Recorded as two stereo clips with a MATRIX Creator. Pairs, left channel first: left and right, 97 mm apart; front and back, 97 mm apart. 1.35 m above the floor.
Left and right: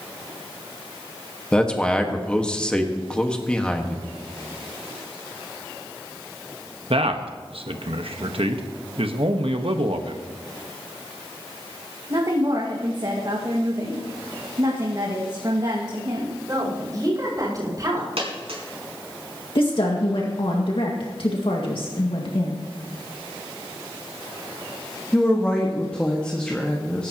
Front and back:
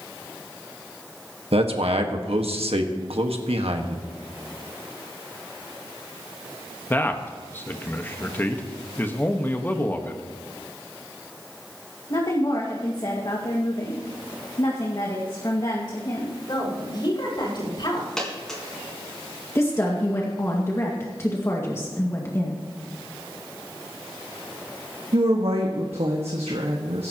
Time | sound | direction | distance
1.5 | a man speaking | 170° left | 1.6 m
6.9 | a man speaking | 70° right | 1.3 m
12.1 | a woman speaking | 45° right | 1.9 m
16.5 | a woman speaking | 35° right | 5.5 m
18.2 | a dropped coin | 85° right | 4.5 m
19.6 | a woman speaking | 60° left | 2 m
25.1 | a woman speaking | 170° left | 1.7 m